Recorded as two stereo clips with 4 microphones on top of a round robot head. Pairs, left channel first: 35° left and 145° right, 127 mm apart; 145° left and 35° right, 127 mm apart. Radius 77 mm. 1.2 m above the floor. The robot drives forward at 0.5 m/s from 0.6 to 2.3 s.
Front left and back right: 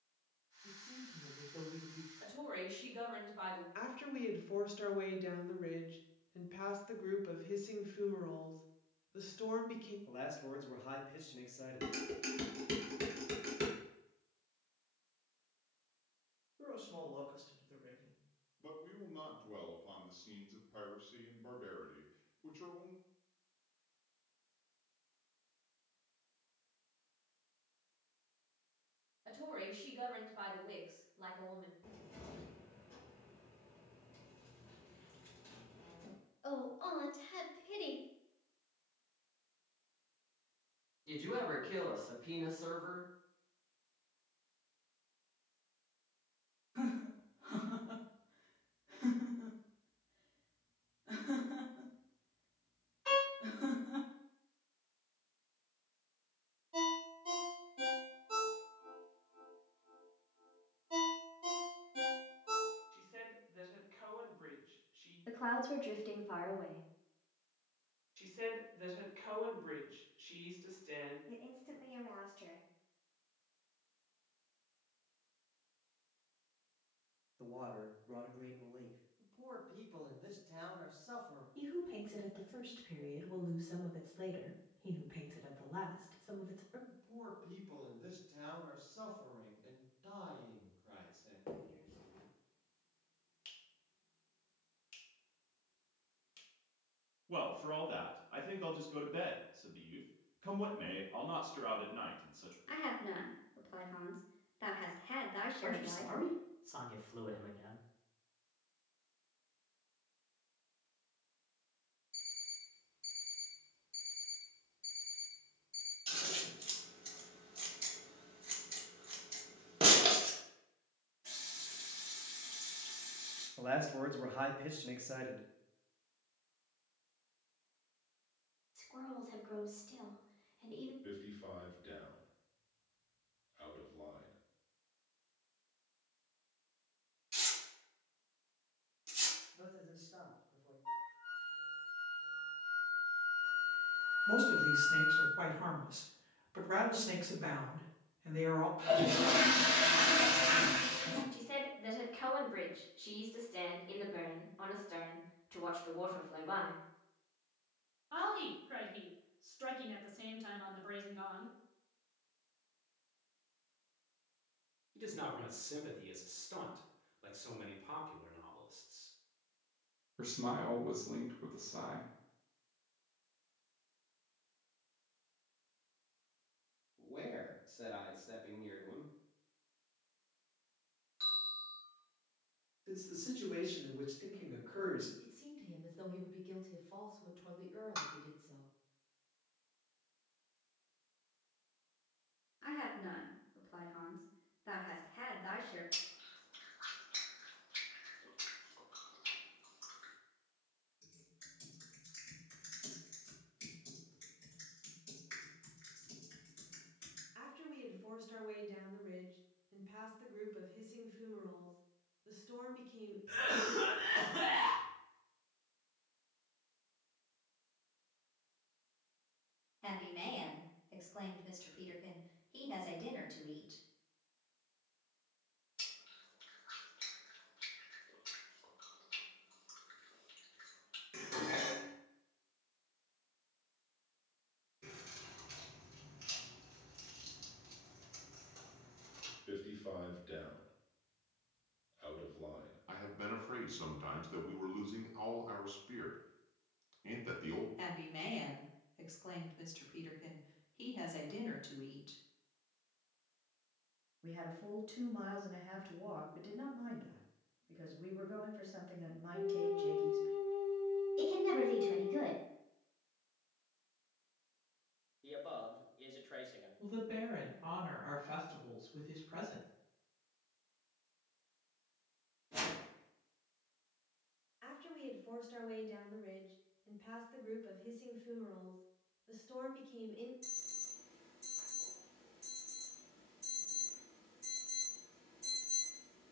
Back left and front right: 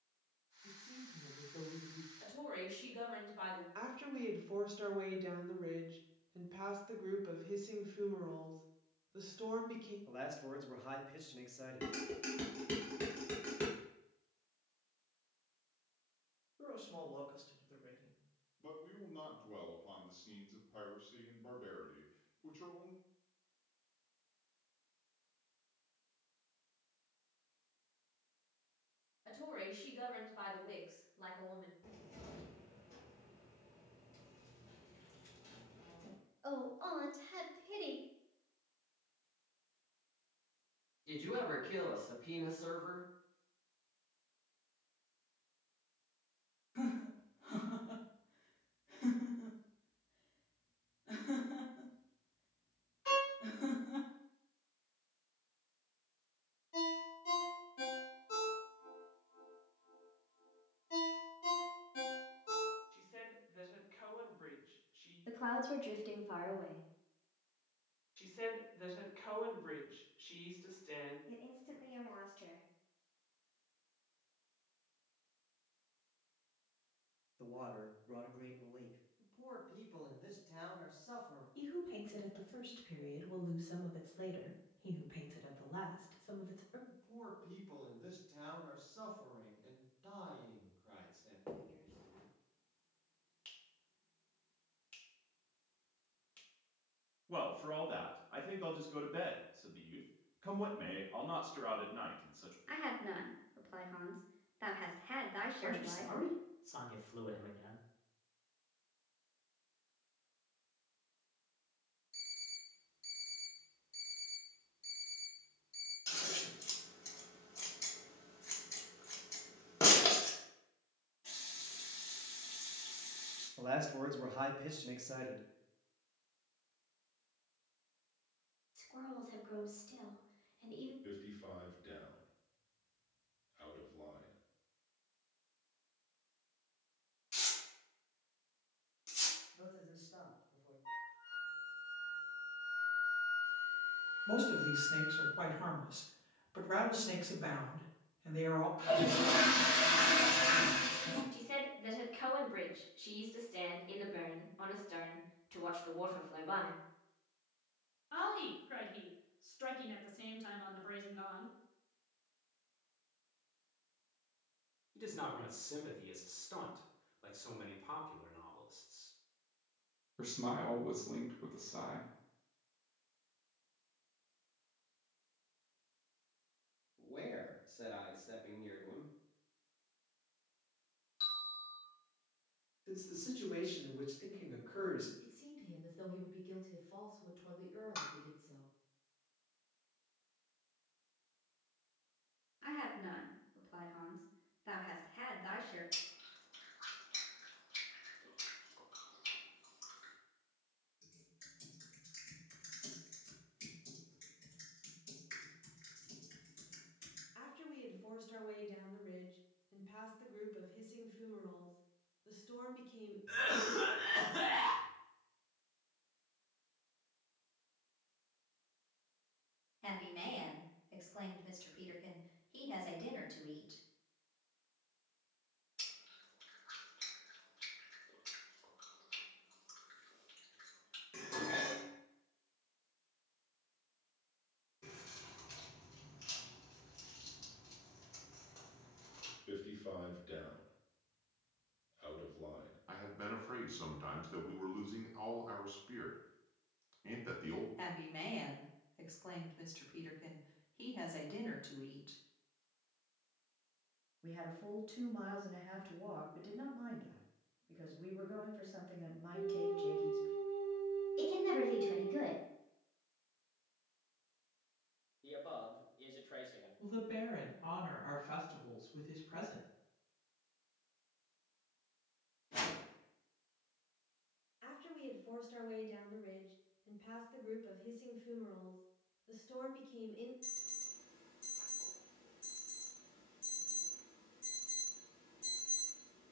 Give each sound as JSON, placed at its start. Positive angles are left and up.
{"t": 0.6, "sound": "a woman speaking", "azimuth_deg": 90, "distance_m": 0.7}
{"t": 2.2, "sound": "a woman speaking", "azimuth_deg": 170, "distance_m": 1.3}
{"t": 3.8, "sound": "a woman speaking", "azimuth_deg": 20, "distance_m": 0.5}
{"t": 10.1, "sound": "a man speaking", "azimuth_deg": 55, "distance_m": 0.7}
{"t": 11.8, "sound": "dishes clattering", "azimuth_deg": -140, "distance_m": 0.6}
{"t": 16.6, "sound": "a man speaking", "azimuth_deg": -170, "distance_m": 1.1}
{"t": 18.6, "sound": "a man speaking", "azimuth_deg": 115, "distance_m": 1.8}
{"t": 29.2, "sound": "a woman speaking", "azimuth_deg": 160, "distance_m": 0.9}
{"t": 31.8, "sound": "a cupboard door", "azimuth_deg": 115, "distance_m": 0.9}
{"t": 36.4, "sound": "a woman speaking", "azimuth_deg": 30, "distance_m": 0.6}
{"t": 41.1, "sound": "a woman speaking", "azimuth_deg": 155, "distance_m": 2.0}
{"t": 46.8, "sound": "laughter", "azimuth_deg": 155, "distance_m": 1.8}
{"t": 53.0, "sound": "a violin", "azimuth_deg": 125, "distance_m": 1.6}
{"t": 56.7, "sound": "a ringtone", "azimuth_deg": 165, "distance_m": 0.8}
{"t": 62.9, "sound": "a woman speaking", "azimuth_deg": 180, "distance_m": 1.3}
{"t": 65.3, "sound": "a woman speaking", "azimuth_deg": 115, "distance_m": 0.7}
{"t": 68.2, "sound": "a woman speaking", "azimuth_deg": -140, "distance_m": 1.0}
{"t": 71.3, "sound": "a woman speaking", "azimuth_deg": 115, "distance_m": 0.6}
{"t": 77.4, "sound": "a man speaking", "azimuth_deg": 150, "distance_m": 0.8}
{"t": 79.2, "sound": "a man speaking", "azimuth_deg": 165, "distance_m": 1.3}
{"t": 81.5, "sound": "a woman speaking", "azimuth_deg": 140, "distance_m": 1.8}
{"t": 86.9, "sound": "a man speaking", "azimuth_deg": -125, "distance_m": 1.0}
{"t": 91.5, "sound": "a finger snap", "azimuth_deg": 65, "distance_m": 0.5}
{"t": 97.3, "sound": "a man speaking", "azimuth_deg": -110, "distance_m": 0.9}
{"t": 102.7, "sound": "a woman speaking", "azimuth_deg": 35, "distance_m": 0.7}
{"t": 105.6, "sound": "a man speaking", "azimuth_deg": 145, "distance_m": 0.9}
{"t": 112.1, "sound": "an alarm clock", "azimuth_deg": 120, "distance_m": 2.0}
{"t": 116.1, "sound": "scissors", "azimuth_deg": -155, "distance_m": 0.7}
{"t": 121.2, "sound": "a running tap", "azimuth_deg": -175, "distance_m": 1.5}
{"t": 123.6, "sound": "a man speaking", "azimuth_deg": -75, "distance_m": 0.5}
{"t": 128.8, "sound": "a woman speaking", "azimuth_deg": 130, "distance_m": 1.3}
{"t": 131.0, "sound": "a man speaking", "azimuth_deg": 115, "distance_m": 1.8}
{"t": 137.3, "sound": "tearing paper", "azimuth_deg": 175, "distance_m": 1.0}
{"t": 139.5, "sound": "a man speaking", "azimuth_deg": 180, "distance_m": 1.7}
{"t": 140.8, "sound": "a flute", "azimuth_deg": 105, "distance_m": 1.3}
{"t": 144.3, "sound": "a man speaking", "azimuth_deg": -160, "distance_m": 1.2}
{"t": 148.8, "sound": "a toilet flushing", "azimuth_deg": 165, "distance_m": 1.4}
{"t": 151.3, "sound": "a woman speaking", "azimuth_deg": 110, "distance_m": 1.6}
{"t": 158.1, "sound": "a woman speaking", "azimuth_deg": 155, "distance_m": 1.1}
{"t": 164.9, "sound": "a man speaking", "azimuth_deg": -150, "distance_m": 0.9}
{"t": 170.2, "sound": "a man speaking", "azimuth_deg": -125, "distance_m": 0.5}
{"t": 177.0, "sound": "a man speaking", "azimuth_deg": 90, "distance_m": 0.7}
{"t": 181.2, "sound": "a bell", "azimuth_deg": 145, "distance_m": 1.3}
{"t": 182.9, "sound": "a man speaking", "azimuth_deg": 180, "distance_m": 1.4}
{"t": 185.2, "sound": "a woman speaking", "azimuth_deg": 130, "distance_m": 1.4}
{"t": 187.9, "sound": "tapping", "azimuth_deg": 155, "distance_m": 1.8}
{"t": 192.6, "sound": "a woman speaking", "azimuth_deg": 105, "distance_m": 1.4}
{"t": 195.9, "sound": "chewing", "azimuth_deg": 140, "distance_m": 1.9}
{"t": 201.0, "sound": "typing on a keyboard", "azimuth_deg": 115, "distance_m": 1.7}
{"t": 207.3, "sound": "a woman speaking", "azimuth_deg": -165, "distance_m": 0.8}
{"t": 213.3, "sound": "a cough", "azimuth_deg": -125, "distance_m": 1.3}
{"t": 219.8, "sound": "a woman speaking", "azimuth_deg": 120, "distance_m": 2.0}
{"t": 225.8, "sound": "chewing", "azimuth_deg": 65, "distance_m": 0.8}
{"t": 231.1, "sound": "dishes clattering", "azimuth_deg": -145, "distance_m": 0.8}
{"t": 234.8, "sound": "keys jangling", "azimuth_deg": -150, "distance_m": 0.8}
{"t": 239.5, "sound": "a man speaking", "azimuth_deg": 120, "distance_m": 1.7}
{"t": 242.9, "sound": "a man speaking", "azimuth_deg": -110, "distance_m": 0.8}
{"t": 247.8, "sound": "a woman speaking", "azimuth_deg": 70, "distance_m": 0.8}
{"t": 254.2, "sound": "a woman speaking", "azimuth_deg": -110, "distance_m": 0.7}
{"t": 259.3, "sound": "a flute", "azimuth_deg": 170, "distance_m": 1.2}
{"t": 261.2, "sound": "a woman speaking", "azimuth_deg": 170, "distance_m": 1.2}
{"t": 265.2, "sound": "a man speaking", "azimuth_deg": 130, "distance_m": 0.7}
{"t": 266.8, "sound": "a woman speaking", "azimuth_deg": 160, "distance_m": 1.6}
{"t": 272.5, "sound": "a whoosh", "azimuth_deg": 155, "distance_m": 1.7}
{"t": 274.6, "sound": "a woman speaking", "azimuth_deg": 120, "distance_m": 1.5}
{"t": 280.4, "sound": "an alarm", "azimuth_deg": 125, "distance_m": 1.6}